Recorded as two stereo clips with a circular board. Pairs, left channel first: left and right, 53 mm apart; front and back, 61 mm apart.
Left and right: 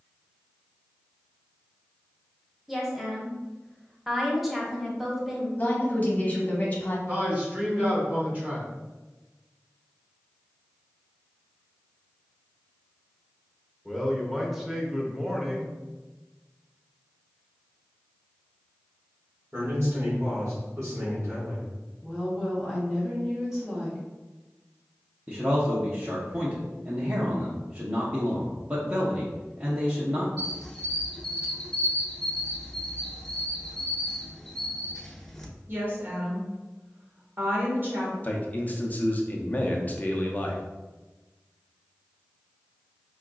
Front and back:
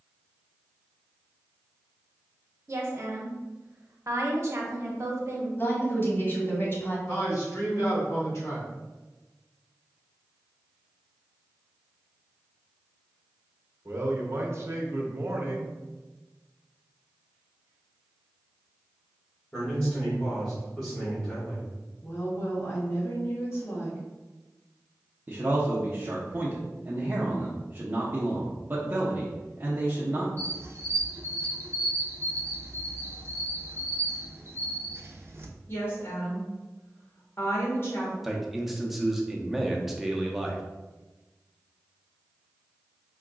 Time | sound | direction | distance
2.7 | a woman speaking | 175° right | 1.0 m
5.6 | a woman speaking | 40° left | 1.1 m
7.1 | a man speaking | 30° right | 1.9 m
13.8 | a man speaking | 170° right | 0.9 m
19.5 | a man speaking | 50° right | 1.6 m
22.0 | a woman speaking | 10° right | 0.9 m
25.3 | a man speaking | 135° right | 0.7 m
30.4 | a squeak | 175° left | 0.7 m
35.7 | a woman speaking | 45° right | 1.5 m
38.2 | a man speaking | 95° left | 0.6 m